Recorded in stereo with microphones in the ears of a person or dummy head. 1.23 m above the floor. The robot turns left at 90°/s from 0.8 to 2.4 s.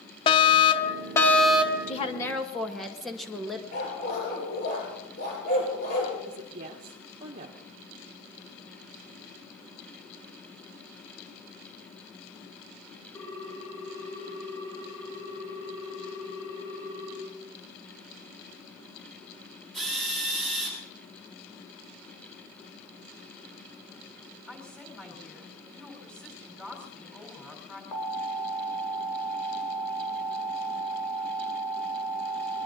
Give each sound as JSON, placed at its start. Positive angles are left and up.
{"t": 0.3, "sound": "a fire alarm", "side_deg": 25, "distance_m": 1.0}
{"t": 1.9, "sound": "a woman speaking", "azimuth_deg": 50, "distance_m": 1.0}
{"t": 3.7, "sound": "a dog barking", "side_deg": 65, "distance_m": 7.5}
{"t": 6.3, "sound": "a woman speaking", "side_deg": -35, "distance_m": 1.0}
{"t": 13.2, "sound": "a ringtone", "side_deg": 20, "distance_m": 5.0}
{"t": 19.7, "sound": "a drill", "side_deg": 5, "distance_m": 9.0}
{"t": 24.5, "sound": "a woman speaking", "side_deg": 5, "distance_m": 3.5}
{"t": 27.9, "sound": "an alarm", "side_deg": 25, "distance_m": 4.0}